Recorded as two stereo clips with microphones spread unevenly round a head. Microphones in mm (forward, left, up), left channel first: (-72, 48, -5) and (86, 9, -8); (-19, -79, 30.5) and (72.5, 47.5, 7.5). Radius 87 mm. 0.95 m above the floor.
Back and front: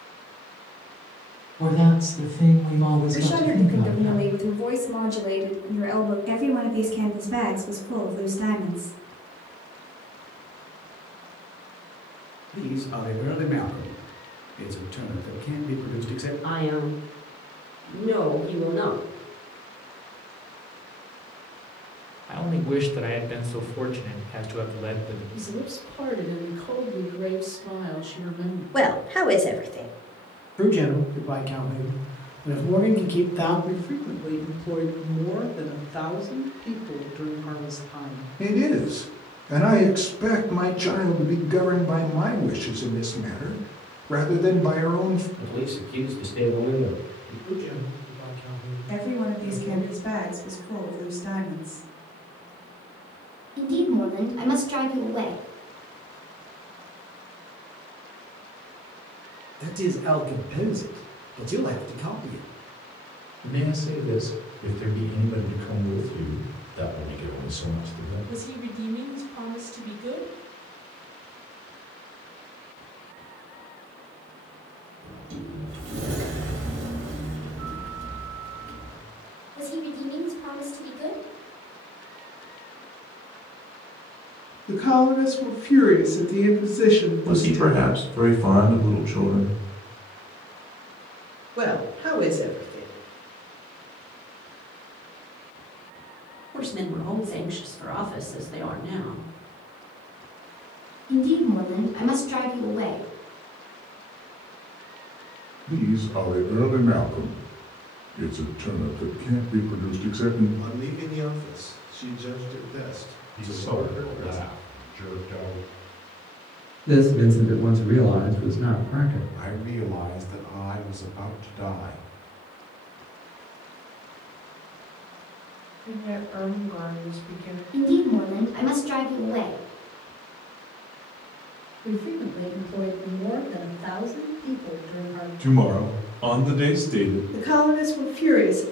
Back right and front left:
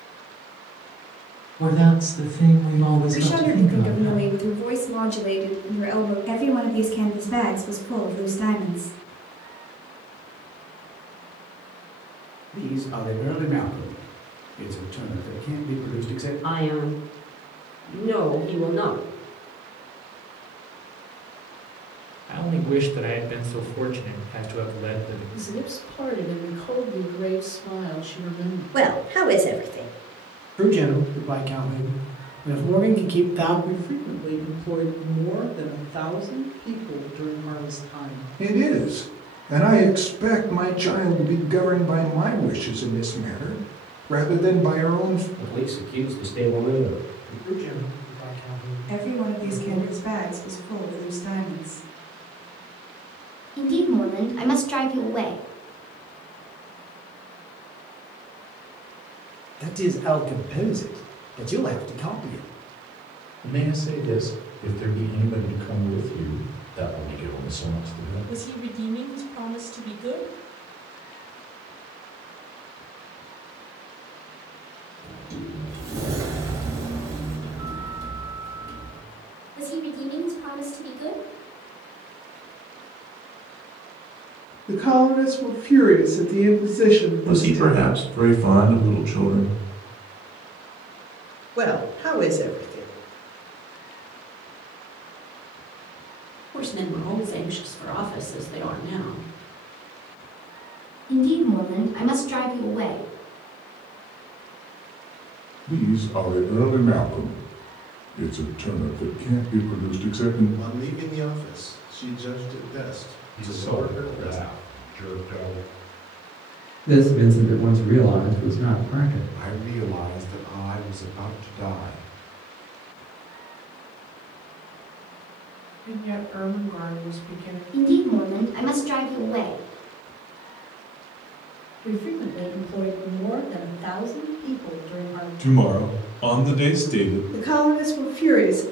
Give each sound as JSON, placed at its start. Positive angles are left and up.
{"t": 1.6, "sound": "a woman speaking", "azimuth_deg": -130, "distance_m": 1.3}
{"t": 3.1, "sound": "a woman speaking", "azimuth_deg": -135, "distance_m": 0.6}
{"t": 6.3, "sound": "a woman speaking", "azimuth_deg": -55, "distance_m": 1.4}
{"t": 12.5, "sound": "a man speaking", "azimuth_deg": 165, "distance_m": 0.7}
{"t": 16.4, "sound": "a man speaking", "azimuth_deg": -150, "distance_m": 1.5}
{"t": 22.3, "sound": "a man speaking", "azimuth_deg": 75, "distance_m": 0.6}
{"t": 25.3, "sound": "a woman speaking", "azimuth_deg": -80, "distance_m": 1.3}
{"t": 28.7, "sound": "a woman speaking", "azimuth_deg": 80, "distance_m": 0.5}
{"t": 30.6, "sound": "a man speaking", "azimuth_deg": 100, "distance_m": 0.6}
{"t": 33.6, "sound": "a woman speaking", "azimuth_deg": 80, "distance_m": 0.6}
{"t": 38.4, "sound": "a man speaking", "azimuth_deg": 85, "distance_m": 0.5}
{"t": 45.4, "sound": "a man speaking", "azimuth_deg": 170, "distance_m": 1.3}
{"t": 47.4, "sound": "a man speaking", "azimuth_deg": -120, "distance_m": 1.6}
{"t": 48.9, "sound": "a woman speaking", "azimuth_deg": -125, "distance_m": 1.4}
{"t": 53.6, "sound": "a woman speaking", "azimuth_deg": -30, "distance_m": 0.6}
{"t": 59.6, "sound": "a man speaking", "azimuth_deg": -35, "distance_m": 0.8}
{"t": 63.4, "sound": "a man speaking", "azimuth_deg": 170, "distance_m": 1.3}
{"t": 68.3, "sound": "a woman speaking", "azimuth_deg": 5, "distance_m": 0.5}
{"t": 75.0, "sound": "a sliding door", "azimuth_deg": -20, "distance_m": 0.6}
{"t": 79.5, "sound": "a woman speaking", "azimuth_deg": -125, "distance_m": 1.8}
{"t": 84.7, "sound": "a woman speaking", "azimuth_deg": 155, "distance_m": 1.1}
{"t": 87.2, "sound": "a man speaking", "azimuth_deg": 55, "distance_m": 0.7}
{"t": 91.6, "sound": "a woman speaking", "azimuth_deg": 20, "distance_m": 0.7}
{"t": 96.5, "sound": "a woman speaking", "azimuth_deg": -110, "distance_m": 1.1}
{"t": 101.1, "sound": "a woman speaking", "azimuth_deg": -125, "distance_m": 1.8}
{"t": 105.7, "sound": "a man speaking", "azimuth_deg": -70, "distance_m": 0.7}
{"t": 110.6, "sound": "a man speaking", "azimuth_deg": -60, "distance_m": 1.3}
{"t": 113.4, "sound": "a man speaking", "azimuth_deg": -130, "distance_m": 2.0}
{"t": 116.9, "sound": "a man speaking", "azimuth_deg": -155, "distance_m": 1.1}
{"t": 119.3, "sound": "a man speaking", "azimuth_deg": 95, "distance_m": 0.8}
{"t": 125.8, "sound": "a woman speaking", "azimuth_deg": -115, "distance_m": 1.5}
{"t": 127.7, "sound": "a woman speaking", "azimuth_deg": -100, "distance_m": 1.1}
{"t": 131.8, "sound": "a woman speaking", "azimuth_deg": -85, "distance_m": 1.3}
{"t": 135.4, "sound": "a man speaking", "azimuth_deg": -90, "distance_m": 0.7}
{"t": 137.3, "sound": "a woman speaking", "azimuth_deg": 175, "distance_m": 0.7}